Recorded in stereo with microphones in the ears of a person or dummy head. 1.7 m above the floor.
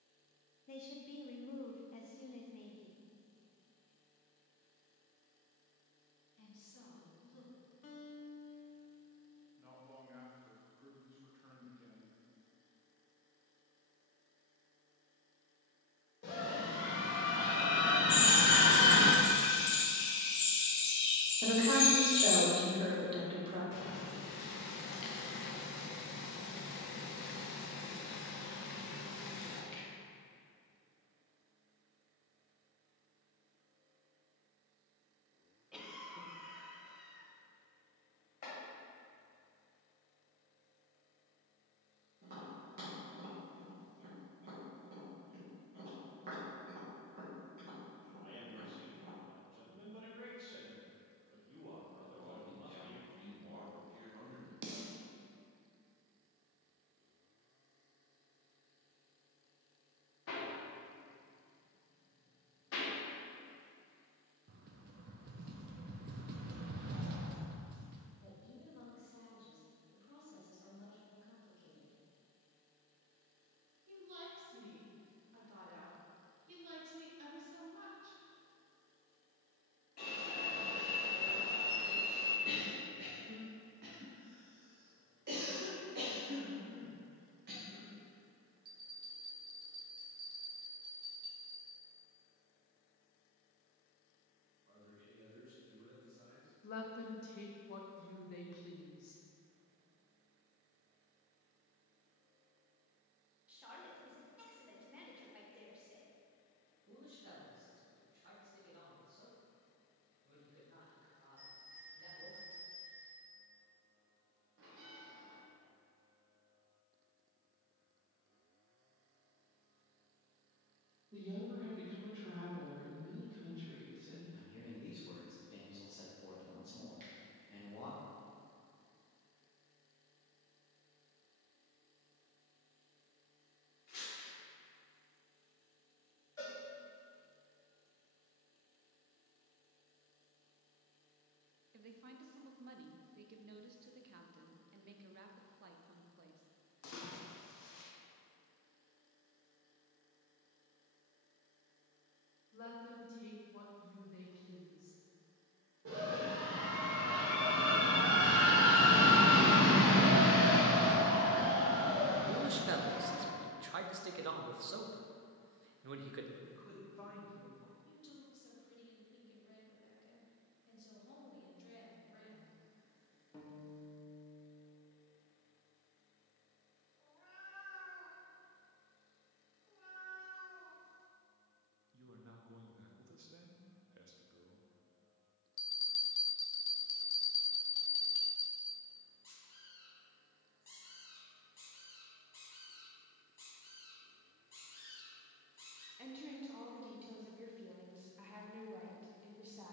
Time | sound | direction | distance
0.7 | a woman speaking | 40° left (ahead or behind) | 0.7 m
6.4 | a woman speaking | 75° left (ahead or behind) | 1.4 m
7.8 | a guitar | 40° left (ahead or behind) | 0.6 m
9.6 | a man speaking | 10° right (ahead or behind) | 1.1 m
16.2 | a scream | 60° left (ahead or behind) | 1.2 m
18.1 | a drill | 55° left (ahead or behind) | 1.7 m
21.4 | a woman speaking | 30° right (ahead or behind) | 1.5 m
23.7 | boiling | 60° left (ahead or behind) | 0.7 m
29.7 | a finger snap | 10° left (ahead or behind) | 1.6 m
35.7 | a cough | centre (ahead or behind) | 1.4 m
38.4 | chopping | 40° left (ahead or behind) | 1.9 m
42.2 | tapping | 45° right (ahead or behind) | 1.9 m
48.2 | a man speaking | 40° right (ahead or behind) | 1.9 m
52.0 | a man speaking | 40° right (ahead or behind) | 1.5 m
54.6 | a snare drum | 60° right (ahead or behind) | 0.7 m
60.3 | hammering | 70° left (ahead or behind) | 1.3 m
64.5 | a rattle | 50° right (ahead or behind) | 0.5 m
68.2 | a woman speaking | 85° left | 1.6 m
73.9 | a woman speaking | 40° right (ahead or behind) | 1.7 m
80.0 | an alarm | 45° left (ahead or behind) | 1.7 m
82.5 | a cough | 50° right (ahead or behind) | 1.0 m
88.7 | a bell | 25° right (ahead or behind) | 1.3 m
94.7 | a man speaking | 45° right (ahead or behind) | 1.6 m
96.6 | a woman speaking | 50° left (ahead or behind) | 0.6 m
103.5 | a woman speaking | 5° right (ahead or behind) | 1.5 m
106.9 | a man speaking | 50° right (ahead or behind) | 2 m
111.4 | a bell | 10° right (ahead or behind) | 1.8 m
114.6 | a bell | 70° right (ahead or behind) | 1.0 m
121.1 | a woman speaking | 20° right (ahead or behind) | 1.5 m
124.3 | a man speaking | 25° left (ahead or behind) | 0.9 m
127.0 | a finger snap | 45° right (ahead or behind) | 1.9 m
133.9 | crumpling | 50° left (ahead or behind) | 1.7 m
136.4 | a cowbell | 15° left (ahead or behind) | 1.5 m
141.7 | a woman speaking | 55° right (ahead or behind) | 0.5 m
146.8 | a splash | 75° left (ahead or behind) | 1.0 m
152.5 | a woman speaking | 55° left (ahead or behind) | 1.1 m
155.8 | a scream | 70° right (ahead or behind) | 1.4 m
162.3 | a man speaking | 60° right (ahead or behind) | 0.5 m
166.4 | a woman speaking | 10° left (ahead or behind) | 1.2 m
167.8 | a woman speaking | 60° left (ahead or behind) | 1.4 m
173.3 | a guitar | 20° left (ahead or behind) | 1.0 m
177.0 | a cat meowing | 5° left (ahead or behind) | 1.9 m
181.9 | a man speaking | 65° right (ahead or behind) | 0.6 m
185.6 | a bell | 75° left (ahead or behind) | 0.7 m
189.2 | a squeak | 15° left (ahead or behind) | 1.4 m
196.0 | a woman speaking | 10° right (ahead or behind) | 1.0 m